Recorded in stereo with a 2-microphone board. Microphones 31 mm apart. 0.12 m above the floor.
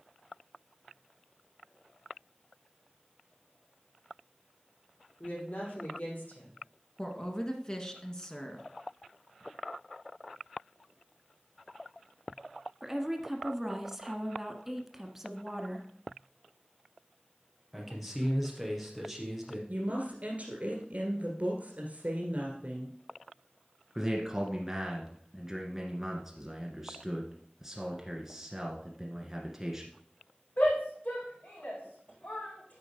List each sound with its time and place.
5.2 s a woman speaking: 75° left (ahead or behind), 5.5 m; by 6.5 s 65° left (ahead or behind), 4.5 m
7.0 s a woman speaking: 25° left (ahead or behind), 1.5 m
12.8 s a woman speaking: 10° right (ahead or behind), 1.2 m
17.7 s a man speaking: centre (ahead or behind), 3.5 m
19.7 s a woman speaking: 50° right (ahead or behind), 1.8 m
23.9 s a man speaking: 10° right (ahead or behind), 1.5 m
30.6 s a shout: 80° left, 6 m